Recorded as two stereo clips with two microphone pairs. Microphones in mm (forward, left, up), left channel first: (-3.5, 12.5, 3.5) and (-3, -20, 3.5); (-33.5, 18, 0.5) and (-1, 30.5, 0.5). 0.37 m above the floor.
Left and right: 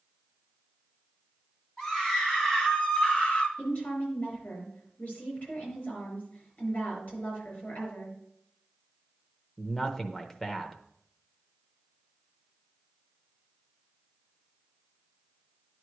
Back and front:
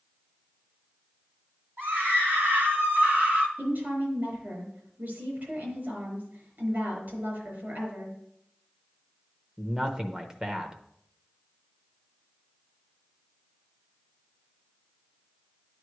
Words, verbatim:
King Charming met her, received her in his arms, and vowed to love her forever. Nothing like that.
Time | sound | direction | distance
1.8 | a scream | 15° left | 3 m
3.6 | a woman speaking | 45° left | 4.5 m
9.6 | a man speaking | 25° left | 0.8 m